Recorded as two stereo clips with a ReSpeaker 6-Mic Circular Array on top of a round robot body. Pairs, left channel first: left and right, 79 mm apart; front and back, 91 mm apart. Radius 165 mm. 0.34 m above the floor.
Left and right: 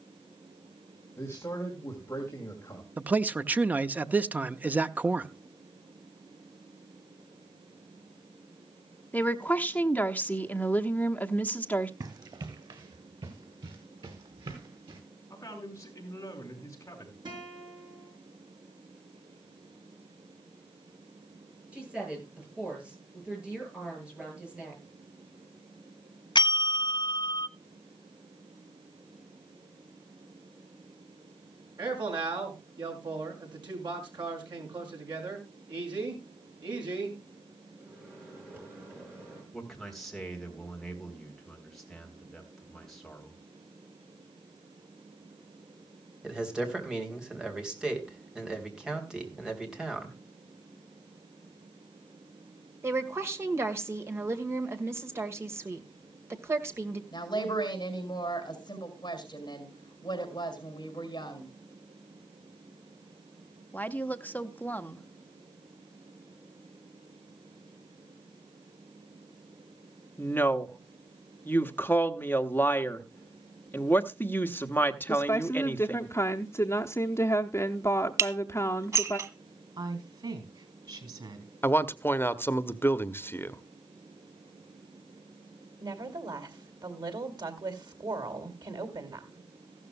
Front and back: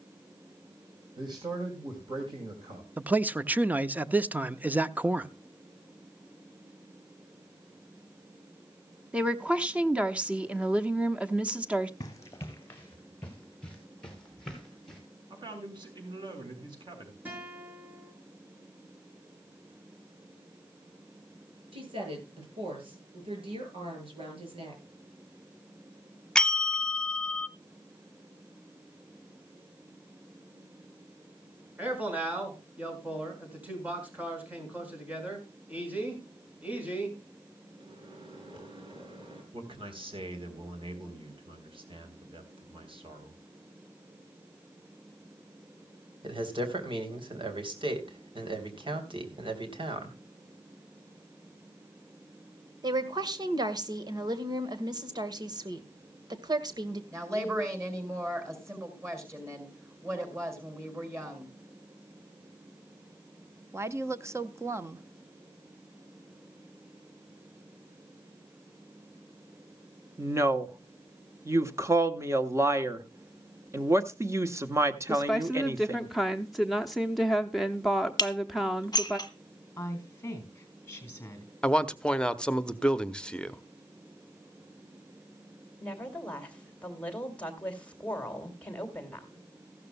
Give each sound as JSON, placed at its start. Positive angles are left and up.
{"t": 1.2, "sound": "a man speaking", "azimuth_deg": 150, "distance_m": 3.0}
{"t": 3.0, "sound": "a man speaking", "azimuth_deg": -130, "distance_m": 0.9}
{"t": 9.1, "sound": "a woman speaking", "azimuth_deg": 125, "distance_m": 1.3}
{"t": 12.0, "sound": "running footsteps", "azimuth_deg": -50, "distance_m": 1.7}
{"t": 15.3, "sound": "a man speaking", "azimuth_deg": 145, "distance_m": 5.0}
{"t": 17.2, "sound": "a guitar", "azimuth_deg": -110, "distance_m": 5.5}
{"t": 21.7, "sound": "a woman speaking", "azimuth_deg": -165, "distance_m": 8.5}
{"t": 26.4, "sound": "a bell", "azimuth_deg": 80, "distance_m": 0.5}
{"t": 31.8, "sound": "a man speaking", "azimuth_deg": -110, "distance_m": 6.0}
{"t": 37.8, "sound": "a microwave", "azimuth_deg": -150, "distance_m": 5.0}
{"t": 39.5, "sound": "a man speaking", "azimuth_deg": 175, "distance_m": 3.5}
{"t": 46.2, "sound": "a man speaking", "azimuth_deg": -170, "distance_m": 3.0}
{"t": 52.8, "sound": "a woman speaking", "azimuth_deg": -145, "distance_m": 2.0}
{"t": 57.1, "sound": "a woman speaking", "azimuth_deg": 120, "distance_m": 5.5}
{"t": 63.7, "sound": "a woman speaking", "azimuth_deg": 145, "distance_m": 1.3}
{"t": 70.2, "sound": "a woman speaking", "azimuth_deg": 140, "distance_m": 1.4}
{"t": 75.1, "sound": "a woman speaking", "azimuth_deg": 90, "distance_m": 0.9}
{"t": 78.2, "sound": "dishes clattering", "azimuth_deg": -45, "distance_m": 1.5}
{"t": 79.8, "sound": "a woman speaking", "azimuth_deg": -65, "distance_m": 3.5}
{"t": 81.6, "sound": "a man speaking", "azimuth_deg": 70, "distance_m": 1.1}
{"t": 85.8, "sound": "a woman speaking", "azimuth_deg": -75, "distance_m": 3.0}